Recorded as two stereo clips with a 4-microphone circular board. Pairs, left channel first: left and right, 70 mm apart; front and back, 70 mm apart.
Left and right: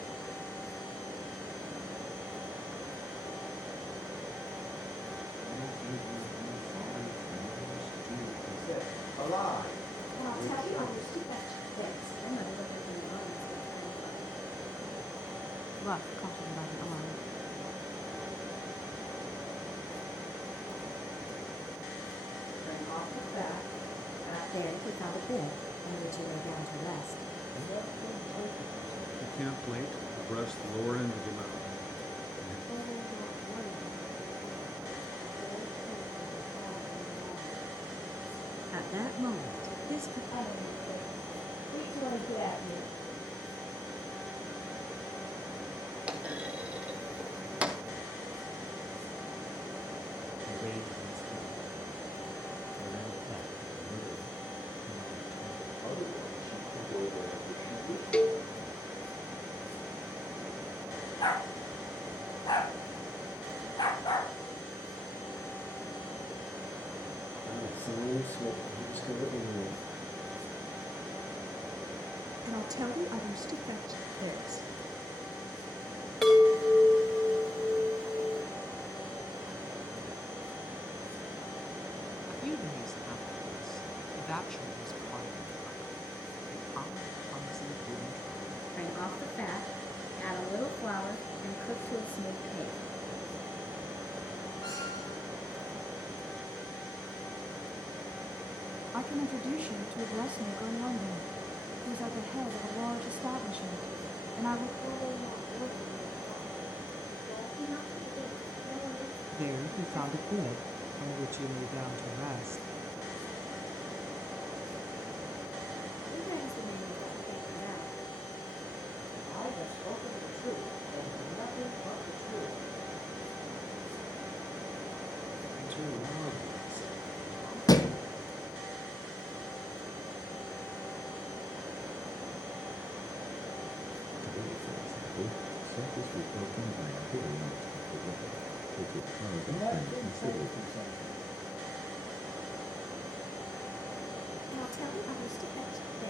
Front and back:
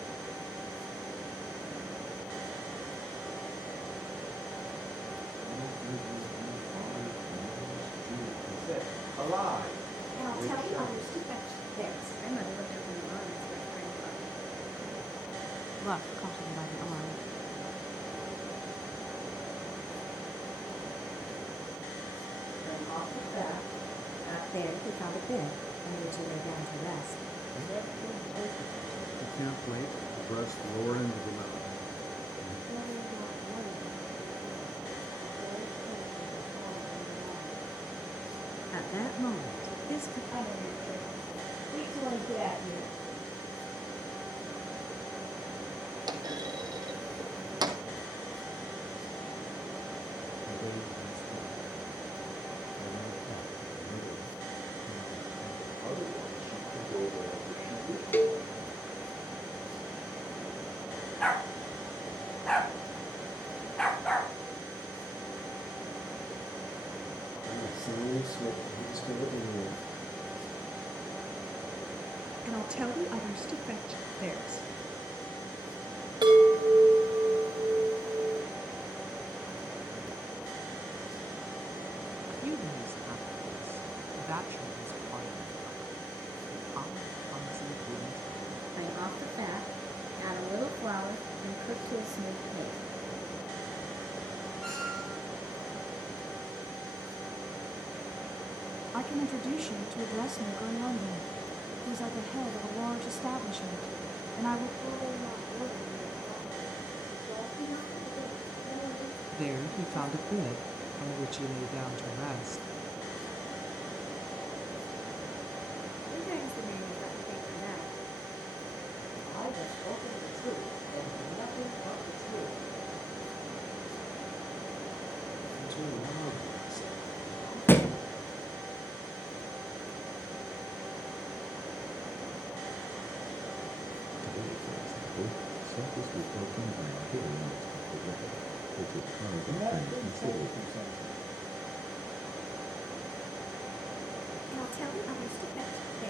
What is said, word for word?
Alive. And I'll tell you, there's two batch beds. I'm going to look at the arm. Look, caught him by the arm. Then off the back. Uh, there, he found a bed on which he lay down to rest. You can't wait to rest the lower end of the mountain. At that moment, this could I don't know. We just want to get out here. And I'll tell the others to fetch theirs. A few days after this, the bachelor was quiet and calm, clumsy, wooden. Bring off the fat, add a little flour, and cook to a smooth paste. I can introduce you to a dressmaker in London, who is at the head of a large establishment, and I will... There he found a bed on which he lay down to rest. Who knows the man you got to thank for that? I have spoken the truth, and nothing but the truth. Too long. Surface was broken by a heavy amount of the weather, which would cause a considerable consumption. And I'll tell the others to fetch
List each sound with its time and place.
5.4 s a man speaking: 170° right, 5.5 m
8.4 s a man speaking: 100° left, 7.5 m
10.2 s a woman speaking: 95° left, 9.5 m
12.2 s a woman speaking: 75° left, 2.5 m
15.8 s a woman speaking: 75° left, 1.1 m
22.6 s a woman speaking: 55° left, 8 m
24.5 s a woman speaking: 50° left, 3 m
27.6 s a man speaking: 80° left, 3.5 m
29.2 s a man speaking: 15° left, 2.5 m
32.7 s a woman speaking: 150° left, 3 m
38.7 s a woman speaking: 45° right, 1.9 m
40.3 s a woman speaking: 100° left, 5 m
46.1 s a clunk: 160° right, 1.6 m
50.5 s a man speaking: straight ahead, 3.5 m
55.8 s a man speaking: 115° left, 7.5 m
58.1 s a cowbell: 35° left, 1.2 m
61.2 s a dog barking: 80° left, 4 m
67.5 s a man speaking: 30° left, 5.5 m
72.5 s a woman speaking: 105° right, 2.5 m
76.2 s a chime: straight behind, 4.5 m
82.3 s a woman speaking: 170° left, 1.1 m
88.8 s a woman speaking: 155° left, 2 m
94.6 s a squeak: 85° left, 9.5 m
98.9 s a woman speaking: 115° right, 1.4 m
104.8 s a woman speaking: 100° left, 7.5 m
107.6 s a woman speaking: 15° right, 8.5 m
109.3 s a woman speaking: 100° right, 1.4 m
116.1 s a woman speaking: 60° left, 2.5 m
119.2 s a man speaking: 35° left, 7.5 m
125.6 s a man speaking: 20° right, 5.5 m
127.7 s a thud: 60° left, 1.3 m
134.2 s a man speaking: 140° right, 2.5 m
139.5 s a man speaking: 130° left, 4 m
144.5 s a woman speaking: 60° left, 3 m